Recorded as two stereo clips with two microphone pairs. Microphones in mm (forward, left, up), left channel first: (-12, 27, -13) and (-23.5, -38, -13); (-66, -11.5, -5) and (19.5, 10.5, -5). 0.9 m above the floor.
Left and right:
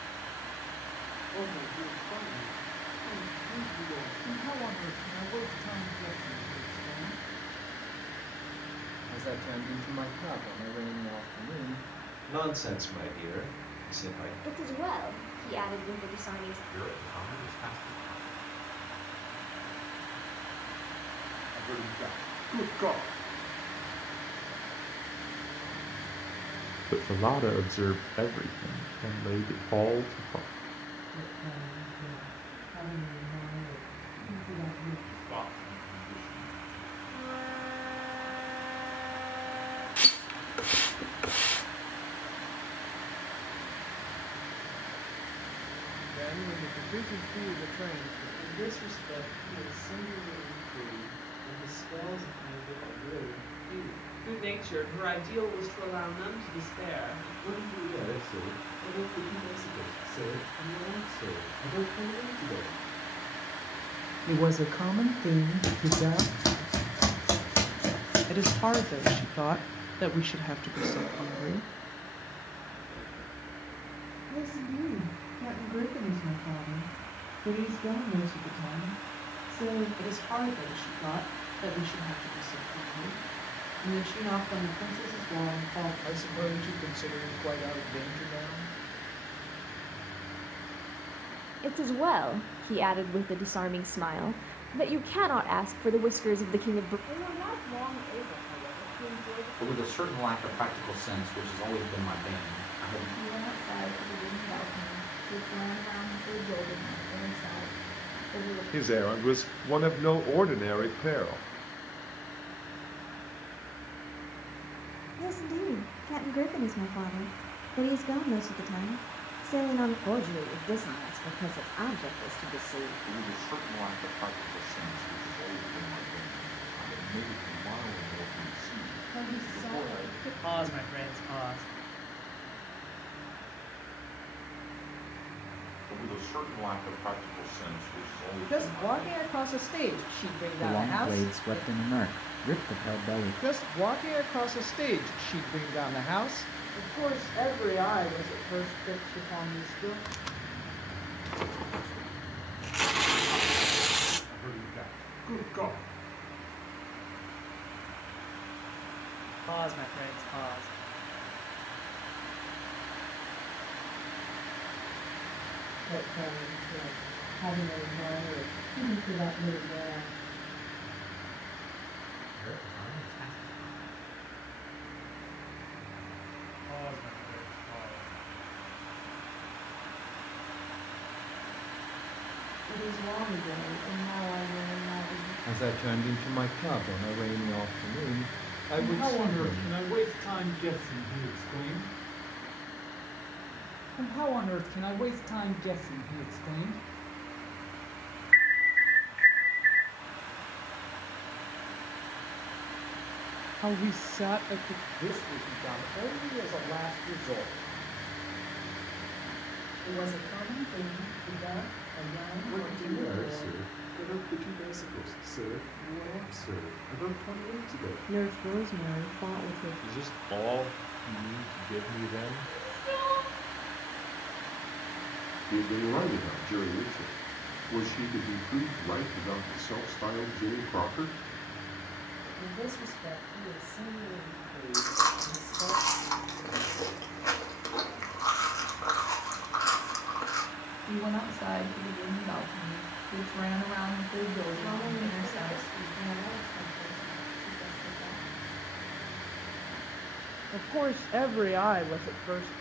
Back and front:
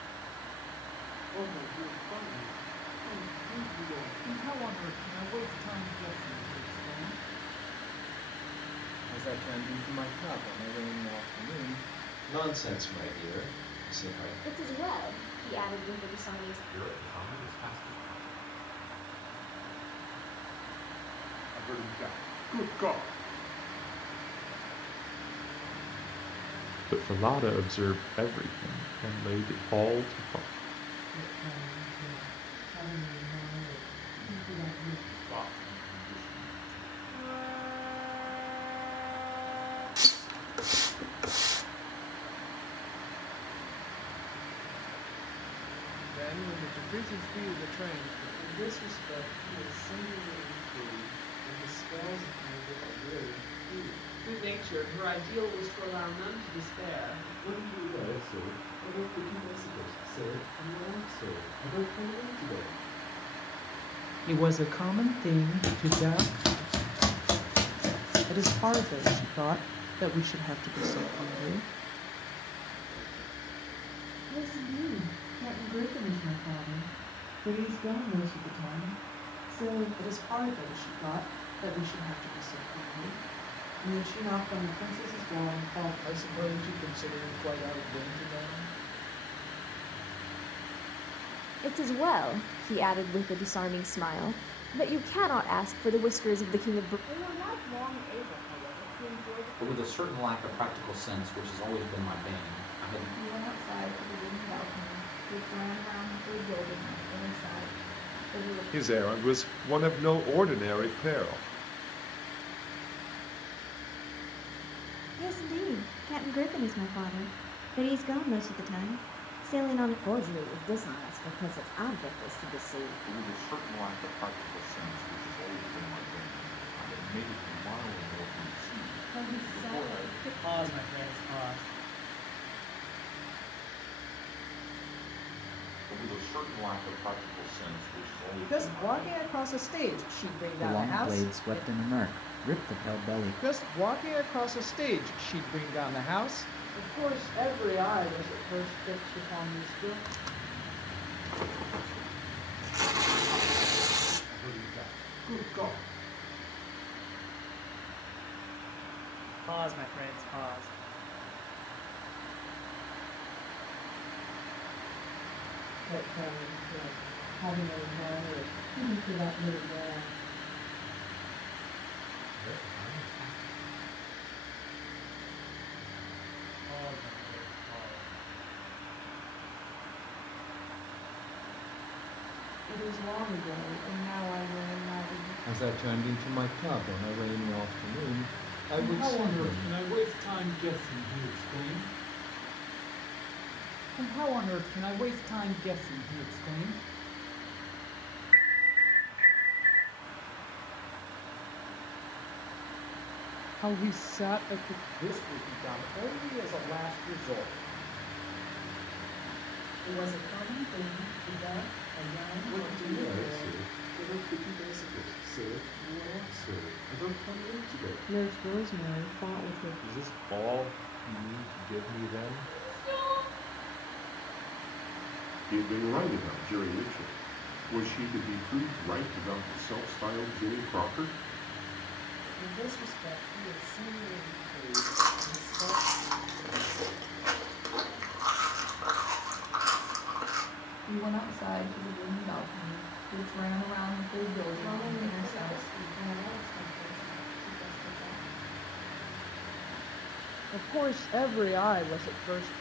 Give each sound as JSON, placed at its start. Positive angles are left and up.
{"t": 1.3, "sound": "a man speaking", "azimuth_deg": 60, "distance_m": 1.9}
{"t": 4.2, "sound": "a man speaking", "azimuth_deg": 75, "distance_m": 1.6}
{"t": 9.1, "sound": "a man speaking", "azimuth_deg": -105, "distance_m": 1.5}
{"t": 12.3, "sound": "a man speaking", "azimuth_deg": -170, "distance_m": 2.5}
{"t": 14.4, "sound": "a woman speaking", "azimuth_deg": -170, "distance_m": 2.0}
{"t": 16.7, "sound": "a man speaking", "azimuth_deg": 0, "distance_m": 4.5}
{"t": 21.6, "sound": "a man speaking", "azimuth_deg": -65, "distance_m": 1.6}
{"t": 26.9, "sound": "a man speaking", "azimuth_deg": 115, "distance_m": 0.6}
{"t": 31.1, "sound": "a woman speaking", "azimuth_deg": -25, "distance_m": 4.5}
{"t": 35.1, "sound": "a man speaking", "azimuth_deg": -40, "distance_m": 3.0}
{"t": 37.1, "sound": "a flute", "azimuth_deg": 5, "distance_m": 3.5}
{"t": 40.0, "sound": "a splash", "azimuth_deg": 25, "distance_m": 0.6}
{"t": 46.1, "sound": "a man speaking", "azimuth_deg": -65, "distance_m": 0.8}
{"t": 48.2, "sound": "a woman speaking", "azimuth_deg": 150, "distance_m": 2.5}
{"t": 54.2, "sound": "a woman speaking", "azimuth_deg": 5, "distance_m": 3.0}
{"t": 57.4, "sound": "a man speaking", "azimuth_deg": 180, "distance_m": 2.0}
{"t": 64.3, "sound": "a woman speaking", "azimuth_deg": -75, "distance_m": 1.0}
{"t": 65.6, "sound": "footsteps", "azimuth_deg": 75, "distance_m": 2.0}
{"t": 68.3, "sound": "a woman speaking", "azimuth_deg": 15, "distance_m": 0.7}
{"t": 70.7, "sound": "breathing", "azimuth_deg": -25, "distance_m": 2.5}
{"t": 74.3, "sound": "a woman speaking", "azimuth_deg": -45, "distance_m": 1.5}
{"t": 80.0, "sound": "a woman speaking", "azimuth_deg": -25, "distance_m": 3.0}
{"t": 86.0, "sound": "a man speaking", "azimuth_deg": -5, "distance_m": 1.3}
{"t": 91.6, "sound": "a woman speaking", "azimuth_deg": -135, "distance_m": 0.6}
{"t": 97.1, "sound": "a woman speaking", "azimuth_deg": -40, "distance_m": 1.2}
{"t": 99.6, "sound": "a man speaking", "azimuth_deg": 15, "distance_m": 2.5}
{"t": 103.2, "sound": "a woman speaking", "azimuth_deg": 55, "distance_m": 1.7}
{"t": 108.7, "sound": "a man speaking", "azimuth_deg": 95, "distance_m": 0.7}
{"t": 115.2, "sound": "a woman speaking", "azimuth_deg": 115, "distance_m": 0.9}
{"t": 120.0, "sound": "a woman speaking", "azimuth_deg": 150, "distance_m": 0.6}
{"t": 123.1, "sound": "a man speaking", "azimuth_deg": -105, "distance_m": 1.3}
{"t": 129.1, "sound": "a woman speaking", "azimuth_deg": 90, "distance_m": 1.7}
{"t": 130.4, "sound": "a man speaking", "azimuth_deg": -5, "distance_m": 1.6}
{"t": 135.9, "sound": "a man speaking", "azimuth_deg": 15, "distance_m": 4.5}
{"t": 138.5, "sound": "a woman speaking", "azimuth_deg": 140, "distance_m": 1.3}
{"t": 140.6, "sound": "a man speaking", "azimuth_deg": 55, "distance_m": 0.8}
{"t": 143.4, "sound": "a woman speaking", "azimuth_deg": 125, "distance_m": 0.7}
{"t": 146.8, "sound": "a woman speaking", "azimuth_deg": 45, "distance_m": 1.6}
{"t": 150.1, "sound": "tearing paper", "azimuth_deg": -15, "distance_m": 0.7}
{"t": 154.3, "sound": "a man speaking", "azimuth_deg": 10, "distance_m": 2.5}
{"t": 159.5, "sound": "a man speaking", "azimuth_deg": 65, "distance_m": 1.1}
{"t": 165.9, "sound": "a woman speaking", "azimuth_deg": -5, "distance_m": 4.5}
{"t": 172.4, "sound": "a man speaking", "azimuth_deg": 20, "distance_m": 5.0}
{"t": 176.7, "sound": "a man speaking", "azimuth_deg": 20, "distance_m": 4.5}
{"t": 182.7, "sound": "a woman speaking", "azimuth_deg": 105, "distance_m": 1.8}
{"t": 185.5, "sound": "a man speaking", "azimuth_deg": 25, "distance_m": 1.3}
{"t": 188.8, "sound": "a man speaking", "azimuth_deg": 15, "distance_m": 2.5}
{"t": 194.0, "sound": "a man speaking", "azimuth_deg": 70, "distance_m": 1.5}
{"t": 198.3, "sound": "an alarm", "azimuth_deg": -15, "distance_m": 4.5}
{"t": 203.6, "sound": "a woman speaking", "azimuth_deg": -125, "distance_m": 0.7}
{"t": 205.0, "sound": "a man speaking", "azimuth_deg": -45, "distance_m": 1.3}
{"t": 209.8, "sound": "a woman speaking", "azimuth_deg": 145, "distance_m": 3.5}
{"t": 212.5, "sound": "a man speaking", "azimuth_deg": -10, "distance_m": 2.0}
{"t": 218.1, "sound": "a woman speaking", "azimuth_deg": -135, "distance_m": 0.9}
{"t": 219.8, "sound": "a man speaking", "azimuth_deg": 5, "distance_m": 0.8}
{"t": 222.5, "sound": "crying", "azimuth_deg": 0, "distance_m": 3.5}
{"t": 225.5, "sound": "a man speaking", "azimuth_deg": 75, "distance_m": 1.7}
{"t": 232.2, "sound": "a woman speaking", "azimuth_deg": -155, "distance_m": 3.5}
{"t": 234.7, "sound": "chewing", "azimuth_deg": 60, "distance_m": 1.4}
{"t": 240.9, "sound": "a woman speaking", "azimuth_deg": 170, "distance_m": 2.5}
{"t": 244.6, "sound": "a woman speaking", "azimuth_deg": 10, "distance_m": 3.5}
{"t": 250.5, "sound": "a woman speaking", "azimuth_deg": -150, "distance_m": 0.5}